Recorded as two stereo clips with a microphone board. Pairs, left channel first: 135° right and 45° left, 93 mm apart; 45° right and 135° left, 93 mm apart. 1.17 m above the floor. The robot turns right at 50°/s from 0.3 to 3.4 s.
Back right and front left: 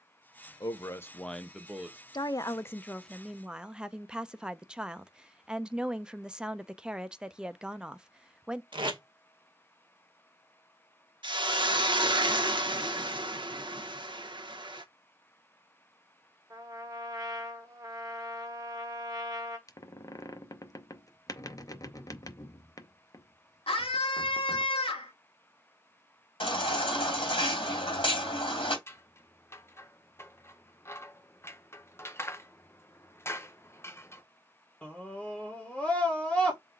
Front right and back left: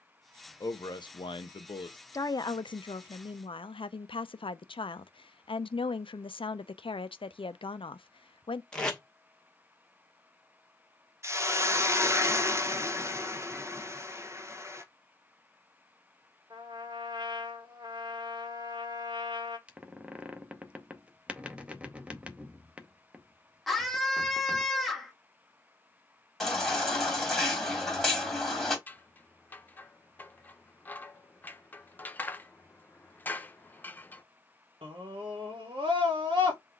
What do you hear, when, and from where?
0.6 s a man speaking: 95° right, 0.7 m; by 2.0 s 25° right, 0.7 m
2.1 s a woman speaking: 100° right, 0.5 m; by 8.6 s 35° right, 0.5 m
8.7 s tape being pulled: 35° left, 1.1 m
11.2 s a hiss: 75° left, 0.8 m
16.5 s a trumpet: 100° left, 1.5 m
19.7 s a squeak: 155° right, 0.6 m
23.7 s a scream: 135° right, 1.5 m
26.4 s a baby crying: 135° right, 2 m
28.9 s scissors: 100° right, 0.6 m
34.8 s a scream: 145° left, 0.9 m